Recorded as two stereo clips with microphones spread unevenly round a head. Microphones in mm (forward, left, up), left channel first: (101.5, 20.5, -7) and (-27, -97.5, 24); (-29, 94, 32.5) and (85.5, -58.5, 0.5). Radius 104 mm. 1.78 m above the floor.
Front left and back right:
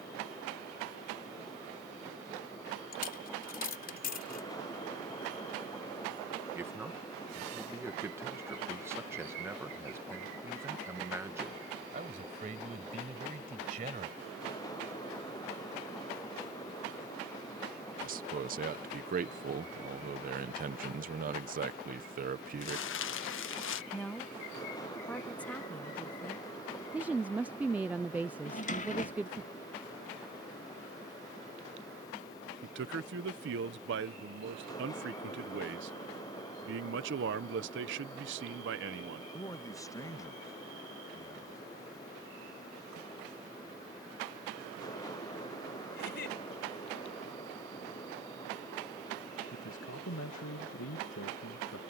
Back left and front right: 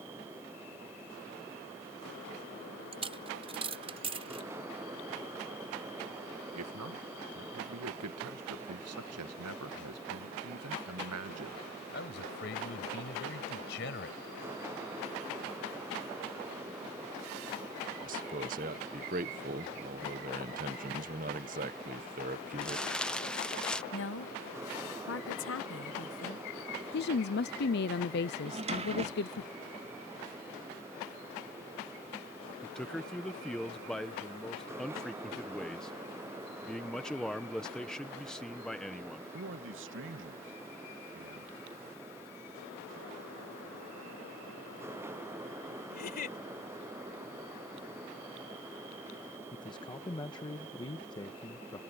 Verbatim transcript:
If not, it would be a catastrophe such as never has been even imagined. I was afraid you were being very degenerate. I suppose they ought to be grateful, although their intentions were not exactly therapeutic. No? Margaret's happy, I don't think. Decisions must be made on the basis of what is good for... He took her through the fields by the most unfrequented ways, being much alarmed lest they should be seen by anyone. Who are these strangers? It is complimentary leave taking for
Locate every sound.
2.9 s a dropped coin: 10° left
6.5 s a man speaking: 65° right
11.9 s a man speaking: 165° left
18.0 s a man speaking: 110° right
22.6 s crumpling: 40° left
23.9 s a woman speaking: 130° left
26.9 s a woman speaking: 145° left
28.4 s a drawer: 5° left
32.6 s a man speaking: 150° right
39.3 s a man speaking: 30° right
45.9 s a giggle: 90° left
49.5 s a man speaking: 60° left